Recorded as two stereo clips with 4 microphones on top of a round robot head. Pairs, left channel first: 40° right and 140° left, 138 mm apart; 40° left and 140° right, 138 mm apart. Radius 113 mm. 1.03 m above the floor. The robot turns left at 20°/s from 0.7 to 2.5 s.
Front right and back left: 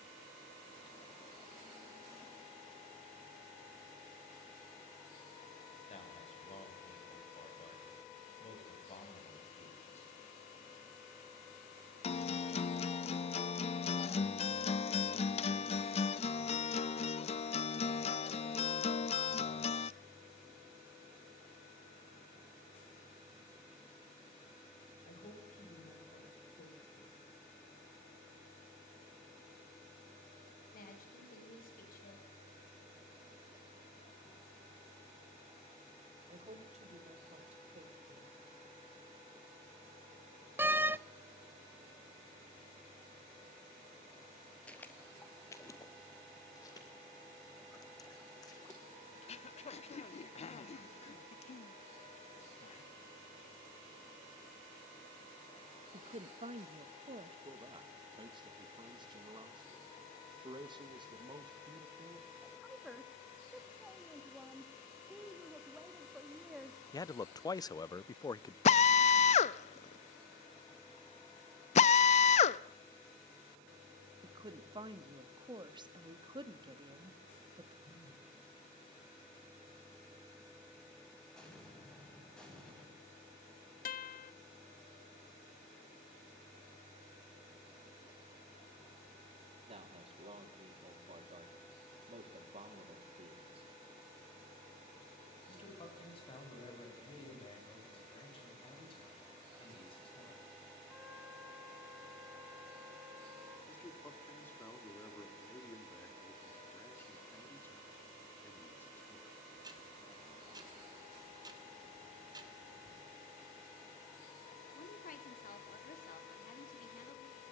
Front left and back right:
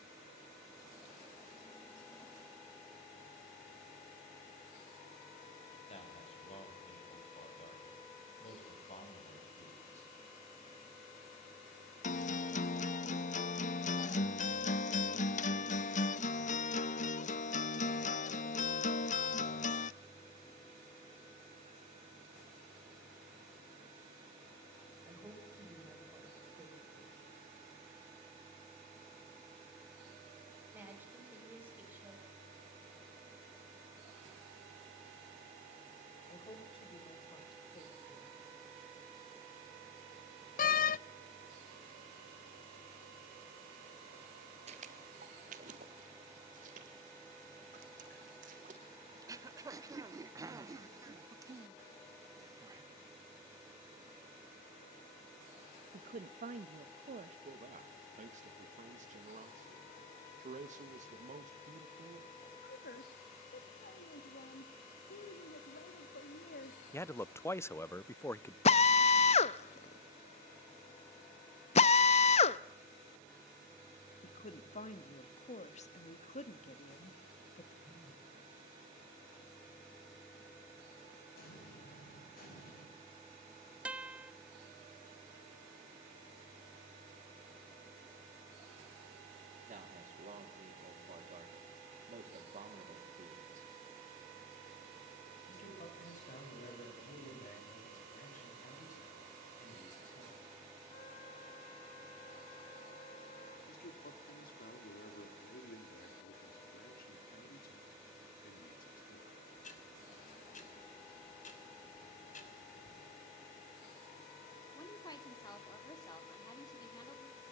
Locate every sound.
5.9 s a man speaking: straight ahead, 8 m
12.0 s a guitar: 5° left, 0.6 m
25.1 s a woman speaking: 65° right, 6 m
30.7 s a woman speaking: 60° right, 7.5 m
36.3 s a woman speaking: 95° left, 4 m
40.6 s a door slam: 65° left, 0.5 m
44.7 s footsteps: 120° right, 1.1 m; by 48.8 s 105° right, 4 m
49.1 s throat clearing: 75° right, 0.7 m
55.9 s a woman speaking: 175° right, 0.9 m
57.5 s a man speaking: 165° right, 1.9 m
62.4 s a woman speaking: 50° left, 1.6 m
66.9 s a man speaking: 15° right, 0.5 m
68.7 s a drill: straight ahead, 0.5 m
74.2 s a woman speaking: 80° left, 1.8 m
77.8 s a phone buzzing: 45° right, 9.5 m
81.3 s an explosion: 45° left, 8.5 m
83.8 s a guitar: 55° right, 0.5 m
89.7 s a man speaking: straight behind, 3 m
95.5 s a man speaking: 10° left, 9 m
100.9 s a flute: 60° left, 8.5 m
103.7 s a man speaking: 35° left, 3 m
109.6 s ticking: 75° left, 3.5 m
114.8 s a woman speaking: 20° right, 3.5 m